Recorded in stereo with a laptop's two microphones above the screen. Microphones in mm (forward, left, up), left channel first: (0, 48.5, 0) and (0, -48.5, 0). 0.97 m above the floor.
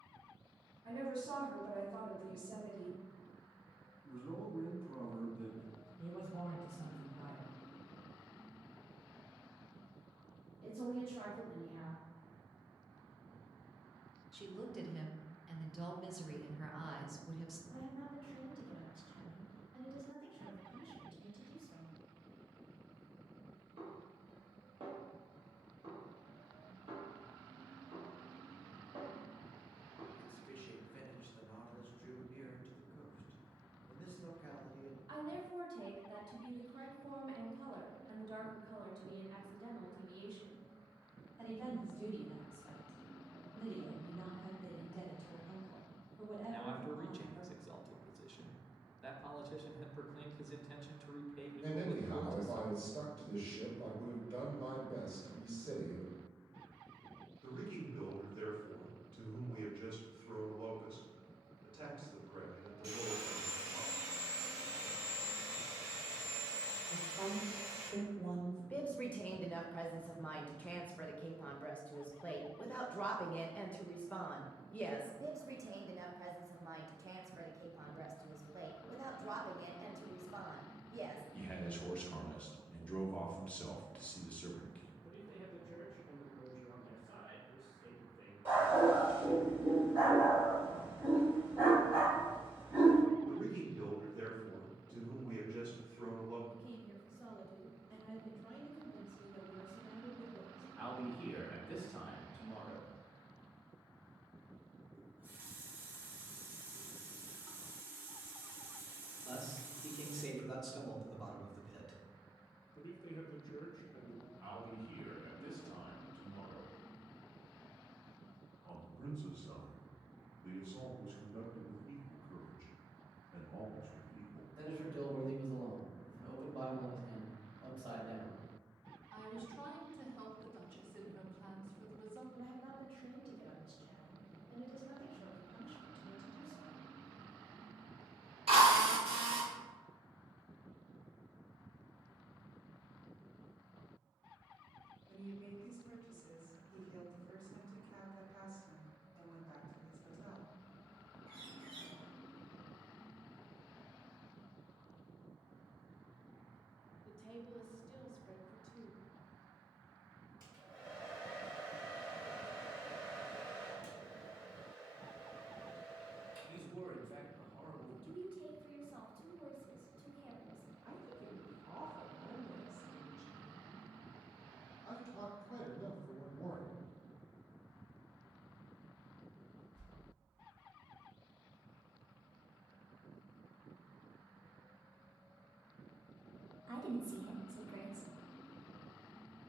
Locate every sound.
0.8 s a woman speaking: 70° right (ahead or behind), 1.6 m; by 3.0 s 65° right (ahead or behind), 2.5 m
4.0 s a man speaking: 20° right (ahead or behind), 1.1 m
6.0 s a man speaking: 20° right (ahead or behind), 0.6 m
10.6 s a woman speaking: 65° right (ahead or behind), 1.0 m
14.3 s a woman speaking: centre (ahead or behind), 0.5 m
17.7 s a woman speaking: 65° right (ahead or behind), 1.5 m
23.8 s a snare drum: 70° right (ahead or behind), 0.8 m
30.2 s a man speaking: 20° left (ahead or behind), 0.6 m
35.1 s a woman speaking: 45° right (ahead or behind), 1.2 m
41.4 s a woman speaking: 25° right (ahead or behind), 0.8 m
46.5 s a man speaking: centre (ahead or behind), 1.0 m
51.6 s a man speaking: 45° right (ahead or behind), 1.9 m
57.4 s a man speaking: 55° right (ahead or behind), 1.5 m
62.8 s sawing: 35° right (ahead or behind), 1.0 m
66.9 s a woman speaking: 50° right (ahead or behind), 1.7 m
68.7 s a woman speaking: 15° left (ahead or behind), 0.6 m
75.2 s a woman speaking: 35° right (ahead or behind), 0.5 m
81.3 s a man speaking: 15° left (ahead or behind), 0.5 m
85.0 s a man speaking: 65° right (ahead or behind), 0.9 m
88.5 s a dog barking: 20° right (ahead or behind), 0.8 m
93.3 s a man speaking: 45° right (ahead or behind), 1.3 m
96.5 s a woman speaking: 10° right (ahead or behind), 1.0 m
100.8 s a man speaking: centre (ahead or behind), 1.0 m
104.9 s a running tap: 20° right (ahead or behind), 0.8 m
109.2 s a man speaking: centre (ahead or behind), 0.8 m
112.7 s a man speaking: 45° left (ahead or behind), 0.5 m
114.4 s a man speaking: 45° right (ahead or behind), 1.1 m
118.6 s a man speaking: 55° right (ahead or behind), 1.3 m
124.6 s a man speaking: 50° right (ahead or behind), 1.9 m
129.1 s a woman speaking: 20° right (ahead or behind), 0.7 m
132.3 s a woman speaking: 70° right (ahead or behind), 1.9 m
138.5 s a drill: 75° right (ahead or behind), 0.8 m
145.1 s a woman speaking: 40° right (ahead or behind), 1.7 m
151.3 s a bird: 80° right, 2.0 m
157.1 s a woman speaking: 10° left (ahead or behind), 0.8 m
160.4 s a hair dryer: 45° right (ahead or behind), 1.8 m
166.4 s a man speaking: 55° right (ahead or behind), 1.7 m
168.0 s a woman speaking: 20° right (ahead or behind), 1.0 m
170.8 s a woman speaking: 30° right (ahead or behind), 1.1 m
174.8 s a man speaking: 35° left (ahead or behind), 1.0 m
179.8 s a whoosh: 60° right (ahead or behind), 1.2 m
186.7 s a woman speaking: 40° right (ahead or behind), 0.6 m